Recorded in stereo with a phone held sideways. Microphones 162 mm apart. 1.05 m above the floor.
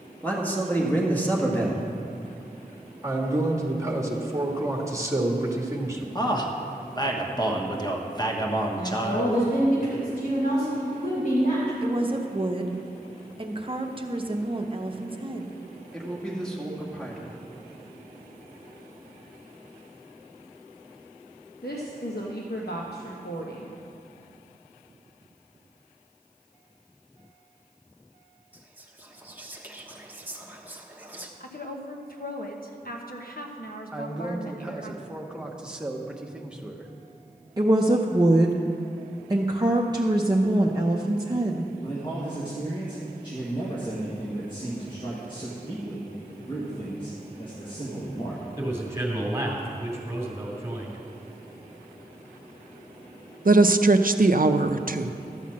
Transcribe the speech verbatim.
Why don't somebody ring the supper bell? I am going to the palace at four o'clock to sell pretty things. Ah, vagabond with your vagabond child. What was been betwixt you and us would be natural. It was of wood and carved to resemble an elephant's head. It will be the sole proprietor. This is a LibriVox recording. I could overthrow it after half an hour's I'm going to the palace at four o'clock to sell pretty things to her. It was of wood and carved to resemble an elephant's head. In all his experience, she had never said anything that seemed to strike so deeply into the group things as the simple remark. There was a general laugh, which Roosevelt joined. Let us stretch the hour or two.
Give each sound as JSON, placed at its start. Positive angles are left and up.
{"t": 0.2, "sound": "a man speaking", "side_deg": 10, "distance_m": 1.8}
{"t": 3.0, "sound": "a man speaking", "side_deg": -20, "distance_m": 1.5}
{"t": 6.2, "sound": "a man speaking", "side_deg": 25, "distance_m": 1.2}
{"t": 8.8, "sound": "a woman speaking", "side_deg": 60, "distance_m": 3.5}
{"t": 11.8, "sound": "a woman speaking", "side_deg": -35, "distance_m": 0.8}
{"t": 15.9, "sound": "a man speaking", "side_deg": 5, "distance_m": 2.0}
{"t": 21.6, "sound": "a woman speaking", "side_deg": 80, "distance_m": 0.9}
{"t": 28.5, "sound": "whispering", "side_deg": -10, "distance_m": 1.2}
{"t": 31.4, "sound": "a woman speaking", "side_deg": 65, "distance_m": 1.1}
{"t": 33.9, "sound": "a man speaking", "side_deg": -5, "distance_m": 1.0}
{"t": 37.6, "sound": "a woman speaking", "side_deg": -25, "distance_m": 0.6}
{"t": 41.8, "sound": "a man speaking", "side_deg": 30, "distance_m": 1.7}
{"t": 48.5, "sound": "a man speaking", "side_deg": -20, "distance_m": 2.5}
{"t": 53.5, "sound": "a woman speaking", "side_deg": -60, "distance_m": 0.5}